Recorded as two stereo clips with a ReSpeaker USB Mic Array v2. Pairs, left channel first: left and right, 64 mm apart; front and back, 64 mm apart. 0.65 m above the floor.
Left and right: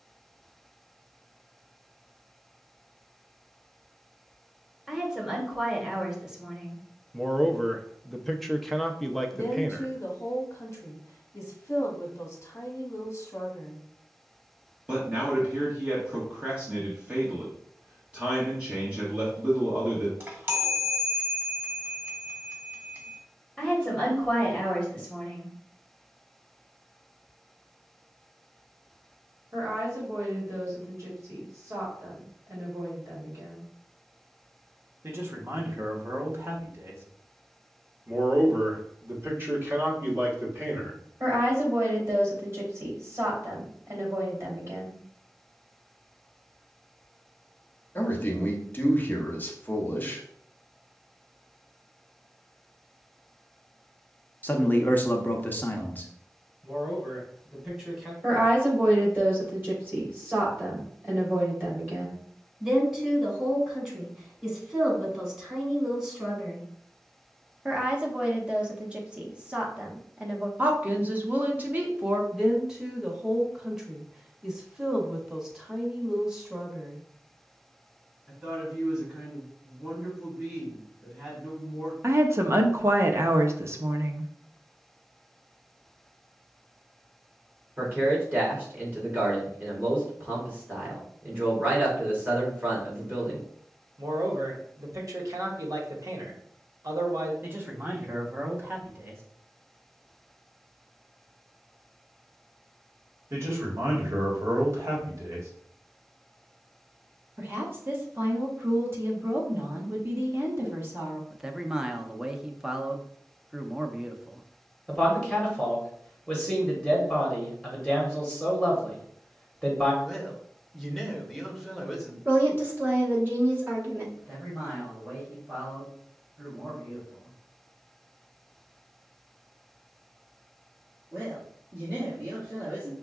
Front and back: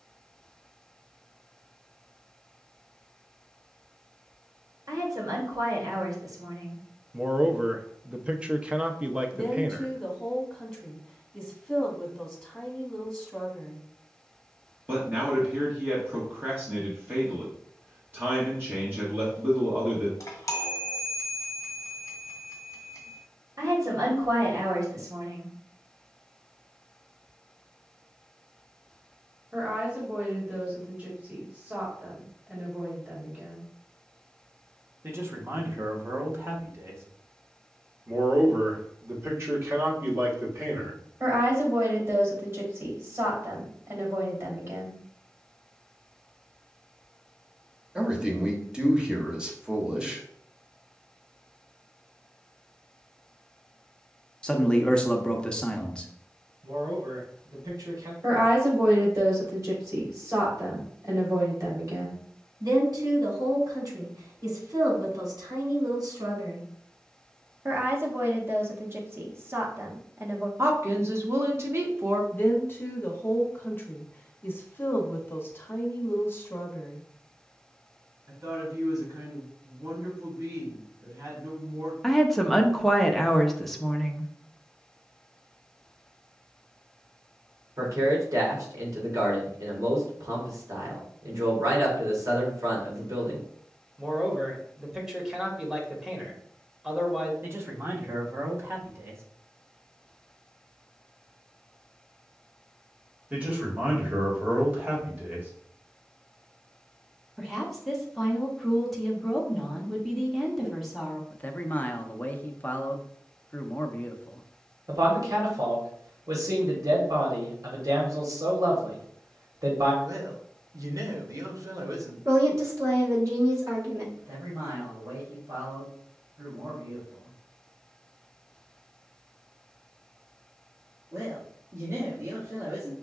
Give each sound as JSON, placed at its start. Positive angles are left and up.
{"t": 4.9, "sound": "a woman speaking", "azimuth_deg": -170, "distance_m": 1.7}
{"t": 7.1, "sound": "a man speaking", "azimuth_deg": 170, "distance_m": 0.5}
{"t": 9.3, "sound": "a woman speaking", "azimuth_deg": 75, "distance_m": 1.4}
{"t": 14.9, "sound": "a man speaking", "azimuth_deg": -145, "distance_m": 1.5}
{"t": 20.2, "sound": "a chime", "azimuth_deg": -35, "distance_m": 1.2}
{"t": 23.6, "sound": "a woman speaking", "azimuth_deg": -175, "distance_m": 1.5}
{"t": 29.5, "sound": "a woman speaking", "azimuth_deg": -115, "distance_m": 1.8}
{"t": 35.0, "sound": "a man speaking", "azimuth_deg": -135, "distance_m": 1.3}
{"t": 38.1, "sound": "a man speaking", "azimuth_deg": -140, "distance_m": 1.7}
{"t": 41.2, "sound": "a woman speaking", "azimuth_deg": -140, "distance_m": 3.0}
{"t": 48.0, "sound": "a man speaking", "azimuth_deg": 115, "distance_m": 1.1}
{"t": 54.4, "sound": "a man speaking", "azimuth_deg": 65, "distance_m": 0.8}
{"t": 56.6, "sound": "a man speaking", "azimuth_deg": -170, "distance_m": 2.0}
{"t": 58.2, "sound": "a woman speaking", "azimuth_deg": -150, "distance_m": 3.0}
{"t": 62.6, "sound": "a woman speaking", "azimuth_deg": -165, "distance_m": 2.5}
{"t": 67.7, "sound": "a woman speaking", "azimuth_deg": -155, "distance_m": 1.1}
{"t": 70.6, "sound": "a woman speaking", "azimuth_deg": -145, "distance_m": 1.1}
{"t": 72.3, "sound": "a woman speaking", "azimuth_deg": -15, "distance_m": 1.2}
{"t": 78.3, "sound": "a woman speaking", "azimuth_deg": -165, "distance_m": 2.5}
{"t": 82.0, "sound": "a woman speaking", "azimuth_deg": -90, "distance_m": 0.7}
{"t": 87.8, "sound": "a man speaking", "azimuth_deg": -150, "distance_m": 2.5}
{"t": 94.0, "sound": "a man speaking", "azimuth_deg": -100, "distance_m": 1.3}
{"t": 97.4, "sound": "a man speaking", "azimuth_deg": -140, "distance_m": 1.4}
{"t": 103.3, "sound": "a man speaking", "azimuth_deg": -120, "distance_m": 1.8}
{"t": 107.4, "sound": "a woman speaking", "azimuth_deg": -90, "distance_m": 1.3}
{"t": 111.3, "sound": "a man speaking", "azimuth_deg": -20, "distance_m": 0.6}
{"t": 114.9, "sound": "a man speaking", "azimuth_deg": -175, "distance_m": 1.5}
{"t": 120.0, "sound": "a man speaking", "azimuth_deg": 180, "distance_m": 1.2}
{"t": 122.2, "sound": "a woman speaking", "azimuth_deg": -145, "distance_m": 2.0}
{"t": 124.2, "sound": "a man speaking", "azimuth_deg": -160, "distance_m": 3.0}
{"t": 131.1, "sound": "a man speaking", "azimuth_deg": -145, "distance_m": 1.8}